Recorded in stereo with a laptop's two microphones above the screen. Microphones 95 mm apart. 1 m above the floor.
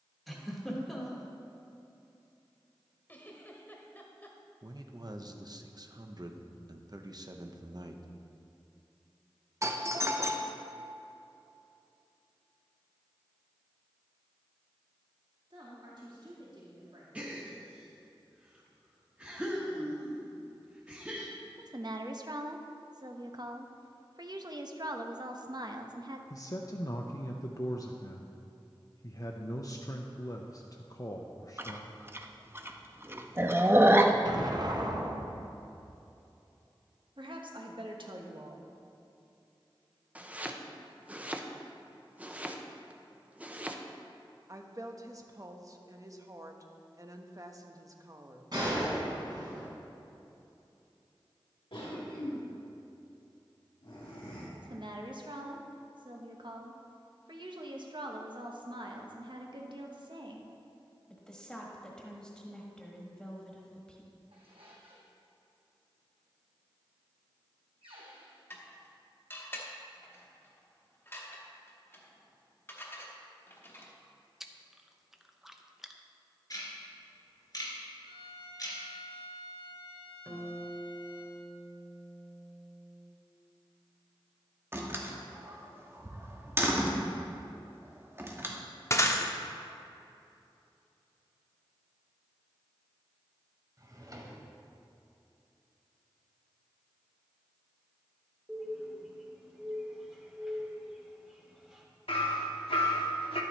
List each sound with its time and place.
0.3 s a giggle: centre (ahead or behind), 1.2 m
3.1 s a giggle: 20° left (ahead or behind), 1.4 m
4.6 s a man speaking: 45° right (ahead or behind), 0.8 m
9.6 s a doorbell: 30° right (ahead or behind), 0.8 m
15.5 s a woman speaking: 55° right (ahead or behind), 2 m
17.1 s a gasp: 15° right (ahead or behind), 1.2 m
21.6 s a woman speaking: 50° right (ahead or behind), 0.9 m
26.3 s a man speaking: 40° left (ahead or behind), 0.5 m
31.6 s chewing: 25° right (ahead or behind), 0.7 m
34.2 s an explosion: 50° right (ahead or behind), 0.8 m
37.2 s a woman speaking: 60° right (ahead or behind), 1.3 m
40.1 s chopping: 15° right (ahead or behind), 0.6 m
44.5 s a woman speaking: 40° right (ahead or behind), 1.1 m
48.5 s a gunshot: 50° right (ahead or behind), 4 m
51.7 s a cough: 70° left (ahead or behind), 3 m
54.5 s a woman speaking: 60° right (ahead or behind), 1.3 m
61.1 s a woman speaking: 10° left (ahead or behind), 1.3 m
64.3 s a squeak: 75° right (ahead or behind), 3.5 m
68.5 s dishes clattering: 25° left (ahead or behind), 1.0 m
74.4 s chewing: 5° right (ahead or behind), 0.7 m
76.5 s ticking: 40° left (ahead or behind), 2.5 m
78.0 s a violin: 85° left, 2 m
80.2 s a guitar: 30° right (ahead or behind), 2 m
84.7 s a door slam: 25° right (ahead or behind), 1.5 m
88.9 s breaking glass: 30° left (ahead or behind), 1.0 m
93.8 s a drawer: 40° right (ahead or behind), 1.5 m
98.5 s a bird: 5° right (ahead or behind), 1.0 m
102.1 s hammering: 80° left, 1.0 m